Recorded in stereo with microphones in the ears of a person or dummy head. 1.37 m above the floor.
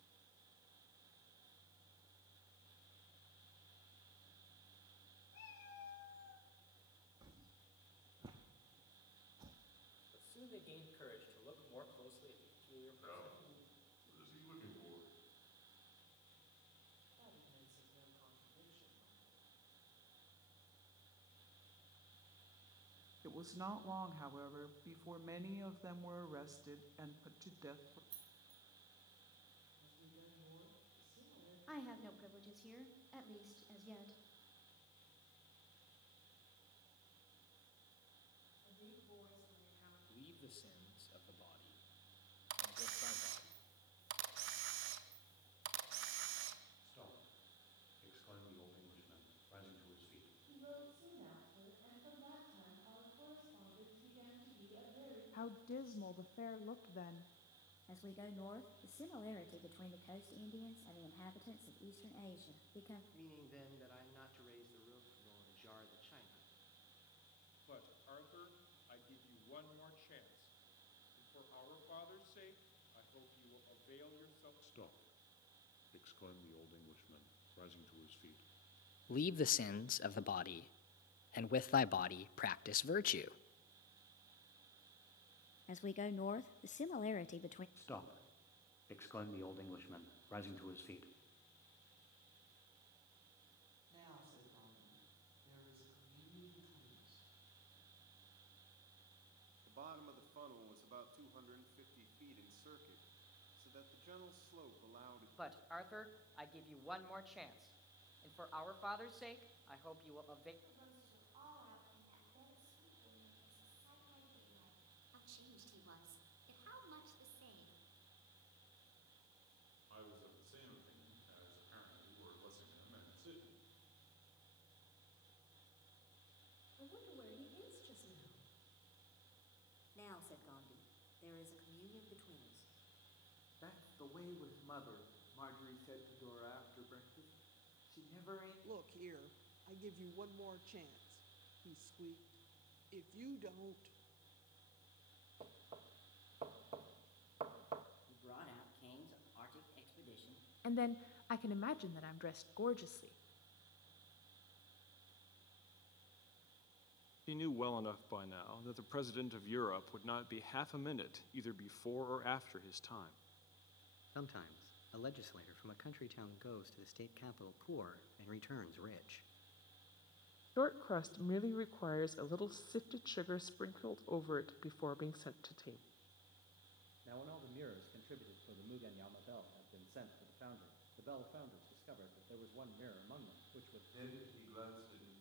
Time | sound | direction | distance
5.3 | a cat meowing | 70° left (ahead or behind) | 4 m
7.2 | a whoosh | 25° right (ahead or behind) | 1.0 m
10.1 | a man speaking | 15° left (ahead or behind) | 6.5 m
13.0 | a man speaking | 15° left (ahead or behind) | 7 m
17.2 | a woman speaking | 40° right (ahead or behind) | 7 m
23.2 | a woman speaking | 20° right (ahead or behind) | 1.6 m
28.1 | keys jangling | 35° right (ahead or behind) | 0.9 m
29.8 | a woman speaking | 60° right (ahead or behind) | 4 m
31.7 | a woman speaking | centre (ahead or behind) | 3 m
38.6 | a woman speaking | 40° left (ahead or behind) | 7 m
40.1 | a man speaking | 35° left (ahead or behind) | 2 m
42.5 | a camera shutter | 70° right (ahead or behind) | 1.5 m
46.8 | a man speaking | 5° left (ahead or behind) | 6.5 m
50.5 | a woman speaking | 40° right (ahead or behind) | 7.5 m
55.3 | a woman speaking | 50° left (ahead or behind) | 1.0 m
57.9 | a woman speaking | 15° left (ahead or behind) | 1.5 m
63.1 | a man speaking | 5° left (ahead or behind) | 2.5 m
67.7 | a woman speaking | 50° left (ahead or behind) | 2.5 m
74.6 | a man speaking | 45° left (ahead or behind) | 1.3 m
79.1 | a man speaking | 50° left (ahead or behind) | 0.6 m
85.7 | a woman speaking | 40° left (ahead or behind) | 0.5 m
87.8 | a man speaking | 15° left (ahead or behind) | 1.6 m
93.9 | a woman speaking | 30° right (ahead or behind) | 8 m
99.7 | a man speaking | 45° right (ahead or behind) | 2 m
105.4 | a woman speaking | centre (ahead or behind) | 1.7 m
110.6 | a woman speaking | 40° right (ahead or behind) | 8 m
115.1 | a woman speaking | 85° right | 4 m
119.9 | a man speaking | 75° right (ahead or behind) | 7 m
126.8 | a woman speaking | 15° left (ahead or behind) | 6.5 m
129.9 | a woman speaking | 15° left (ahead or behind) | 3.5 m
133.6 | a man speaking | 20° left (ahead or behind) | 3 m
138.6 | a woman speaking | 40° right (ahead or behind) | 0.7 m
145.4 | knocking | 40° right (ahead or behind) | 1.0 m
148.1 | a man speaking | 40° left (ahead or behind) | 3 m
150.6 | a woman speaking | 55° left (ahead or behind) | 0.8 m
157.3 | a man speaking | 15° left (ahead or behind) | 0.5 m
164.2 | a man speaking | 75° left (ahead or behind) | 0.9 m
170.6 | a woman speaking | 25° left (ahead or behind) | 0.7 m
177.1 | a man speaking | 60° right (ahead or behind) | 1.5 m
183.9 | a man speaking | 25° right (ahead or behind) | 7.5 m